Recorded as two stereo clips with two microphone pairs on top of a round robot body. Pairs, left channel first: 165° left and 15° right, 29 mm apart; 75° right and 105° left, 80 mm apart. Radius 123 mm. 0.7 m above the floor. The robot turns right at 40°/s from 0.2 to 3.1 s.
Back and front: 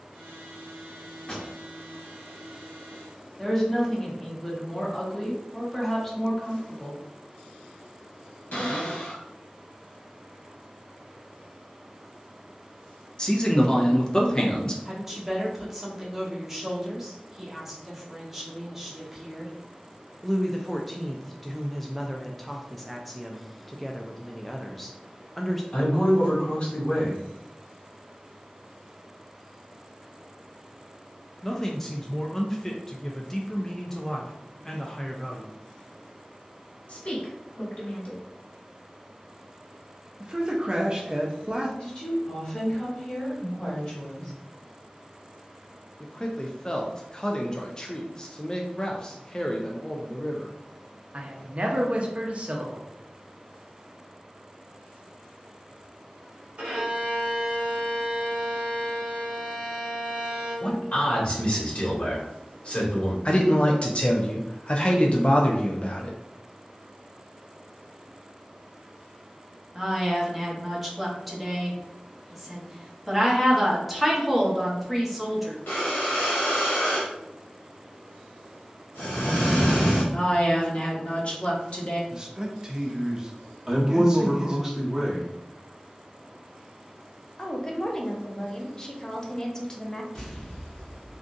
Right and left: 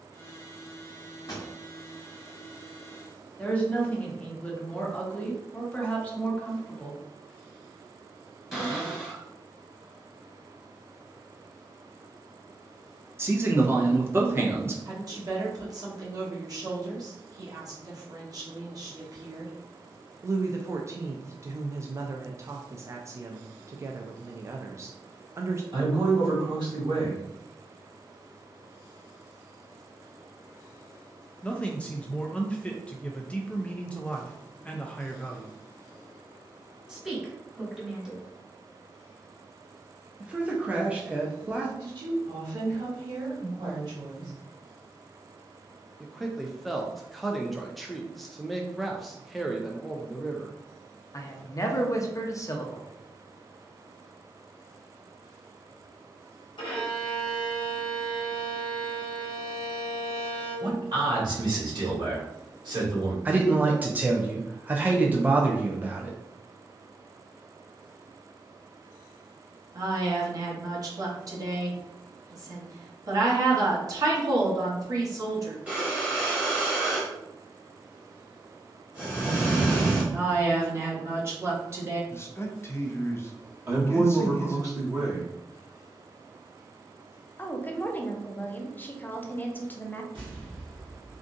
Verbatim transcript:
There is nothing in England more ugly, or perhaps more comfortable. Seizing the violin with both hands. Hadn't you better put something over your shoulders? He asked deferentially as she appeared. Louis the Fourteenth, to whom his mother had taught this axiom, together with many others, understood. I'm going over Croxley Way. Nothing seems more unfit to give a deeper meaning to life and a higher value. Speak, Hope demanded. For the crash at Flat. Did you often come here? Inquired Joyce. We quickly fell to cutting dry trees to make rafts and carry them over the river. I have never whispered a syllable. What odds, Missus Dilber? Said the woman. I didn't like to tell you. I've hated to bother you about it. I haven't had much luck today, he said, but I have a tight hold on three soldiers. I haven't had much luck today. The spectators. I'm going over Croxley Way. Oh, good morning, Uncle William, she called in answer to the map.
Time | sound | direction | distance
1.3 | a pop | 120° right | 0.5 m
3.4 | a woman speaking | 130° right | 1.1 m
8.5 | a cupboard door | 165° right | 1.5 m
13.2 | a man speaking | 130° left | 0.9 m
14.8 | a woman speaking | 70° left | 1.4 m
20.2 | a woman speaking | 90° left | 0.5 m
25.7 | a man speaking | 120° left | 1.8 m
31.4 | a man speaking | 135° right | 0.6 m
36.9 | a woman speaking | 175° right | 1.7 m
40.2 | a man speaking | 40° left | 0.6 m
41.8 | a woman speaking | 120° left | 1.7 m
46.0 | a man speaking | 165° right | 0.5 m
51.1 | a man speaking | 45° right | 0.7 m
56.6 | a violin | 65° right | 0.6 m
60.6 | a man speaking | 115° left | 1.8 m
63.2 | a man speaking | 160° left | 0.5 m
69.8 | a woman speaking | 80° left | 1.3 m
75.7 | breathing | straight behind | 0.7 m
80.1 | a woman speaking | 150° left | 1.3 m
82.1 | a man speaking | 70° right | 0.7 m
83.7 | a man speaking | 75° left | 1.5 m
87.4 | a woman speaking | 135° right | 0.7 m
90.1 | an explosion | 95° left | 1.9 m